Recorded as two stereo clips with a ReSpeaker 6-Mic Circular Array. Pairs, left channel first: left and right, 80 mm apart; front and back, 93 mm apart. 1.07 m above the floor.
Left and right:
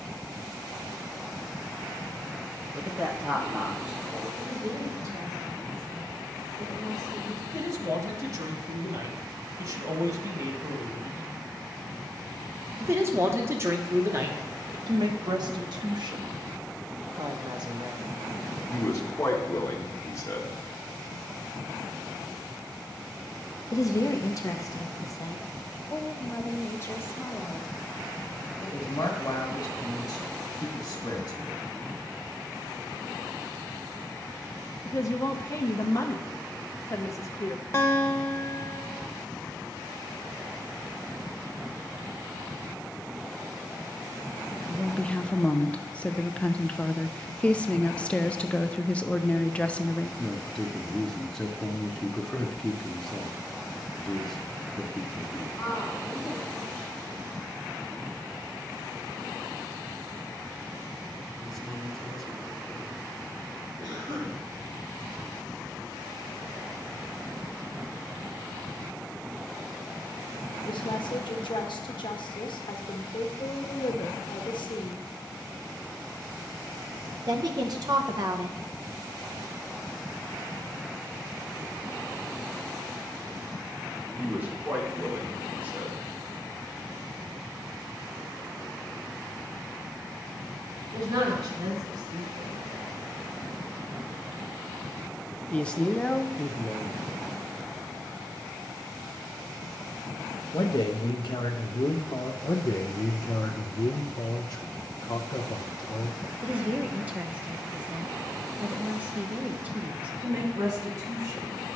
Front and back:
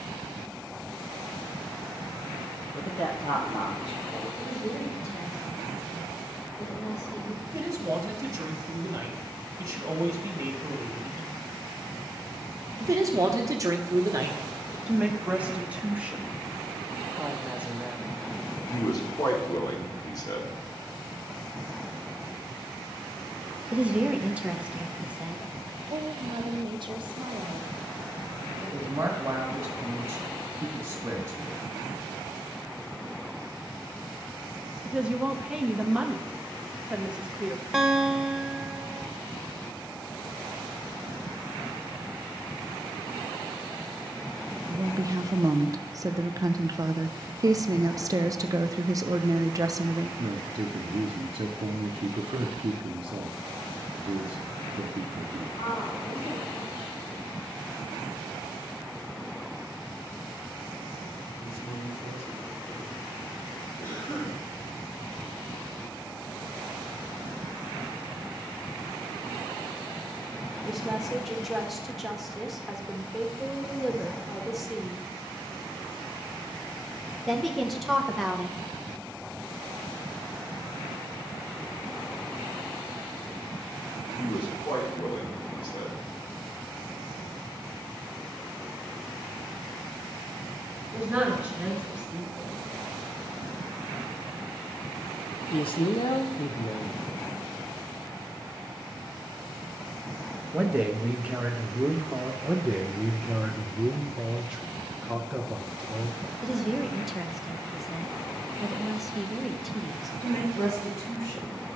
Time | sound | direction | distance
2.7 | a man speaking | 25° right | 1.4 m
4.4 | a woman speaking | 55° right | 3.5 m
7.4 | a man speaking | 130° right | 1.6 m
12.8 | a man speaking | 135° right | 0.9 m
14.9 | a woman speaking | 105° right | 1.0 m
18.7 | a man speaking | 45° left | 1.3 m
23.7 | a woman speaking | 110° left | 0.8 m
25.9 | a woman speaking | 150° left | 0.8 m
28.6 | a woman speaking | 125° left | 1.5 m
34.9 | a woman speaking | 105° left | 0.8 m
37.7 | a guitar | 100° left | 0.9 m
44.7 | a woman speaking | 160° left | 0.5 m
50.2 | a man speaking | 170° left | 0.7 m
55.6 | a woman speaking | 15° left | 3.5 m
61.4 | a man speaking | 5° left | 2.5 m
63.8 | a cough | 30° right | 3.5 m
70.7 | a woman speaking | 90° left | 1.1 m
77.3 | a woman speaking | 90° right | 0.7 m
84.2 | a man speaking | 25° right | 2.5 m
90.9 | a woman speaking | 105° right | 3 m
95.5 | a man speaking | 15° left | 0.5 m
100.5 | a man speaking | 105° left | 0.8 m
102.4 | a man speaking | 105° left | 0.6 m
106.4 | a woman speaking | 100° right | 0.7 m
110.2 | a woman speaking | 50° right | 2 m